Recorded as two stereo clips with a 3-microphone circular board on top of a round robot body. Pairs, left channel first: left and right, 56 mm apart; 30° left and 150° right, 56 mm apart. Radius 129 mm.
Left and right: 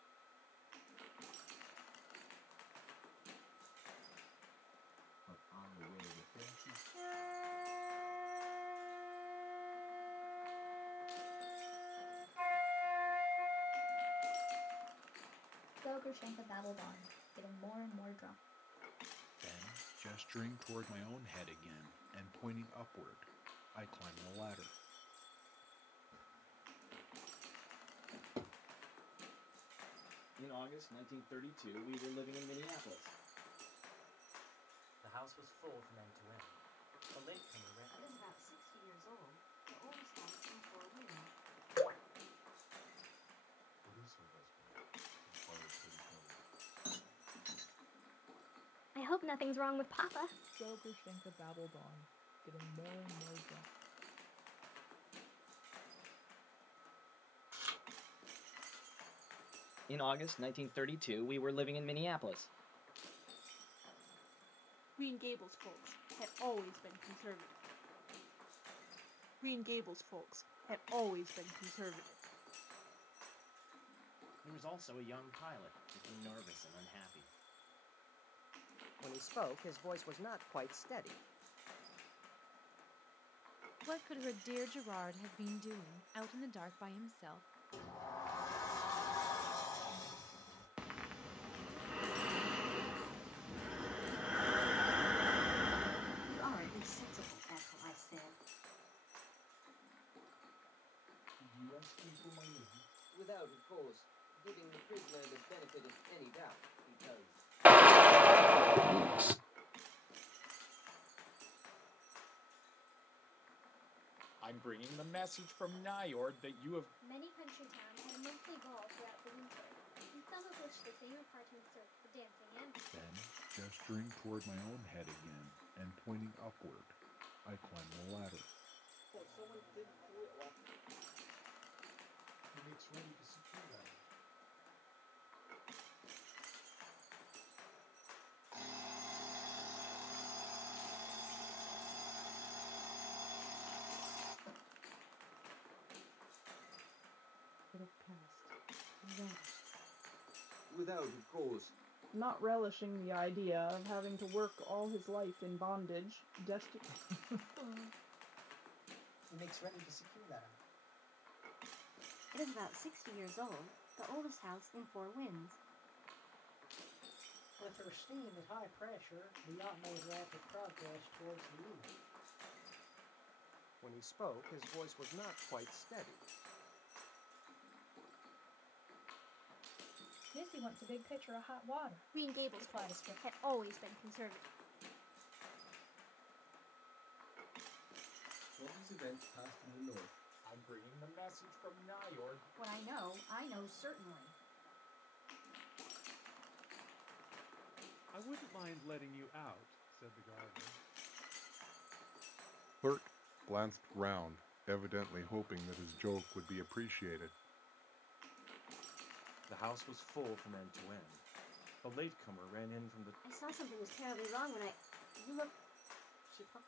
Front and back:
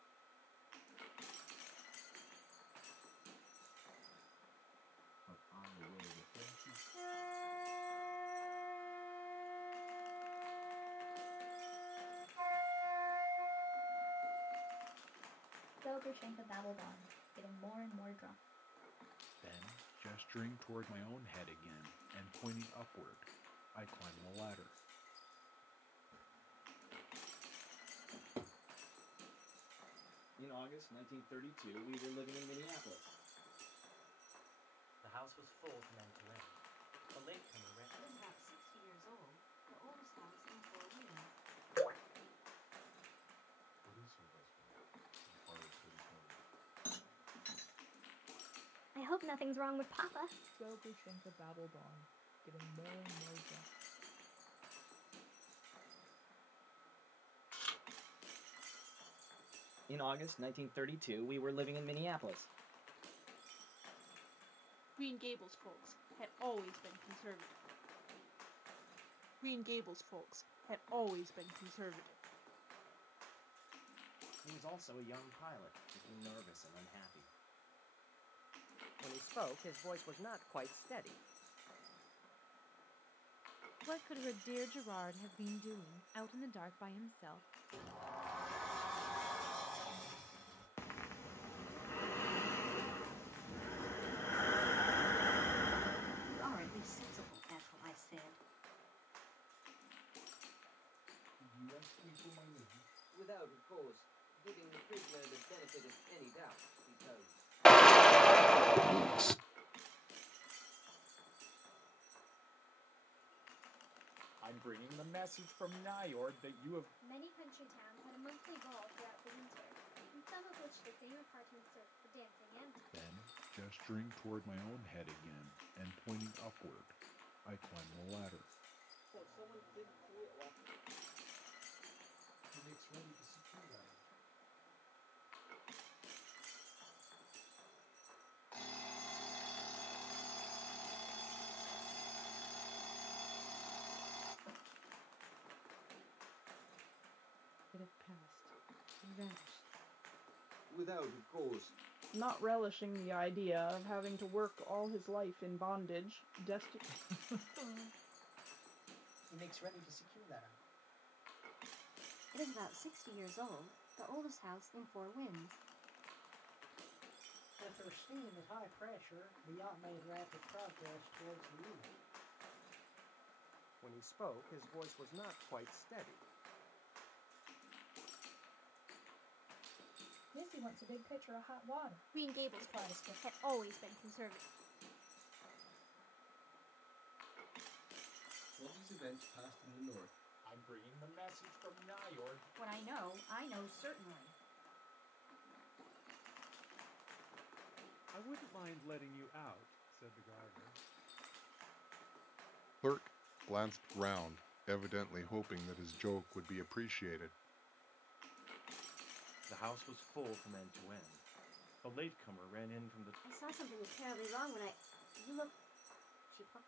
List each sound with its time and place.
5.3 s a man speaking: 75° left, 3.5 m
6.9 s a flute: 30° right, 1.0 m
12.4 s a flute: 155° right, 0.7 m
15.8 s a woman speaking: 90° left, 2.5 m
19.4 s a man speaking: 10° right, 0.8 m
26.1 s a drawer: 100° right, 1.6 m
30.4 s a man speaking: 65° left, 1.6 m
35.0 s a man speaking: 100° right, 2.5 m
38.0 s a woman speaking: 110° left, 3 m
41.8 s dripping: 70° left, 1.2 m
43.9 s a man speaking: 95° left, 2.5 m
46.9 s a rattle: 25° right, 1.7 m
49.0 s a woman speaking: 155° left, 0.6 m
50.5 s a woman speaking: 145° left, 0.7 m
57.5 s chewing: 35° right, 1.8 m
59.9 s a man speaking: 160° left, 0.6 m
65.0 s a woman speaking: 95° left, 0.8 m
69.4 s a woman speaking: 125° right, 0.5 m
74.4 s a man speaking: 15° left, 1.2 m
79.0 s a man speaking: 80° left, 0.5 m
83.9 s a woman speaking: 5° right, 0.6 m
87.7 s a sliding door: 115° left, 1.5 m
90.8 s breathing: 15° right, 1.0 m
96.3 s a woman speaking: 125° left, 3 m
101.4 s a man speaking: 90° left, 3 m
103.1 s a man speaking: 80° left, 3 m
107.7 s a drill: 40° right, 0.9 m
114.4 s a man speaking: 175° left, 0.9 m
117.0 s a woman speaking: 70° left, 2.5 m
122.9 s a man speaking: 45° right, 0.8 m
129.1 s a microwave: 60° left, 1.8 m
132.5 s a man speaking: 70° left, 3 m
138.5 s an alarm clock: 30° right, 1.5 m
144.4 s a snare drum: 85° left, 3 m
147.7 s a woman speaking: 70° right, 0.8 m
150.7 s a man speaking: 120° right, 1.5 m
152.1 s a woman speaking: 75° right, 0.6 m
156.9 s a giggle: 60° right, 0.6 m
159.3 s a man speaking: 110° left, 2.5 m
162.3 s a woman speaking: 135° right, 1.2 m
167.6 s a man speaking: 70° left, 3.5 m
173.8 s a man speaking: 75° left, 0.5 m
180.3 s a woman speaking: 155° right, 1.3 m
182.1 s a woman speaking: 120° right, 0.7 m
188.6 s a man speaking: 130° left, 3 m
190.4 s a man speaking: 120° left, 2.5 m
192.6 s a woman speaking: 95° right, 2 m
198.1 s a man speaking: 45° left, 0.8 m
202.8 s a man speaking: 45° right, 0.6 m
209.5 s a man speaking: 90° left, 0.9 m
213.2 s a woman speaking: 70° left, 1.4 m